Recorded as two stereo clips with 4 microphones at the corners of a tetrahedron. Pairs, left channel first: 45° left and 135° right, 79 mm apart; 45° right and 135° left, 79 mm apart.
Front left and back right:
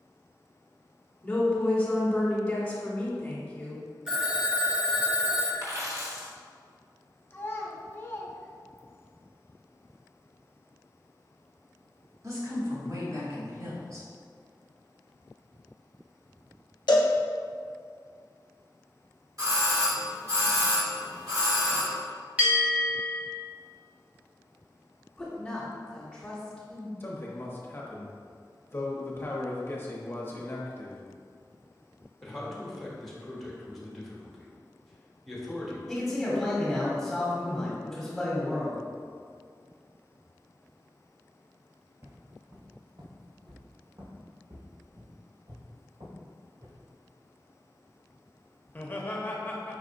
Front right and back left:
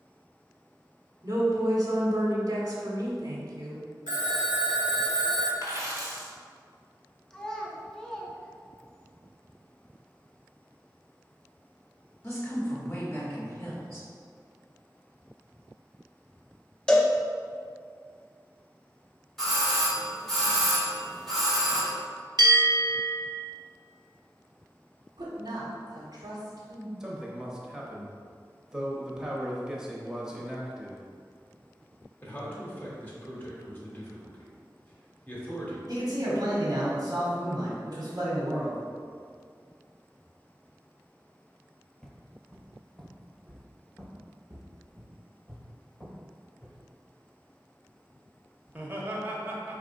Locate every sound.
1.2 s a woman speaking: 120° left, 1.4 m
4.1 s a phone ringing: 145° left, 0.8 m
5.6 s a dropped coin: straight behind, 1.5 m
7.3 s a child speaking: 25° left, 0.7 m
12.2 s a woman speaking: 100° right, 1.6 m
16.9 s a cowbell: 30° left, 0.6 m
19.4 s a doorbell: 130° right, 1.9 m
22.4 s a bell: 155° left, 1.2 m
25.2 s a woman speaking: 120° left, 1.3 m
27.0 s a man speaking: 65° left, 0.8 m
32.2 s a man speaking: 40° right, 1.1 m
35.9 s a man speaking: 130° left, 1.6 m
42.0 s footsteps: 125° right, 0.8 m; by 46.9 s 130° right, 3.5 m
48.7 s laughter: 90° left, 0.8 m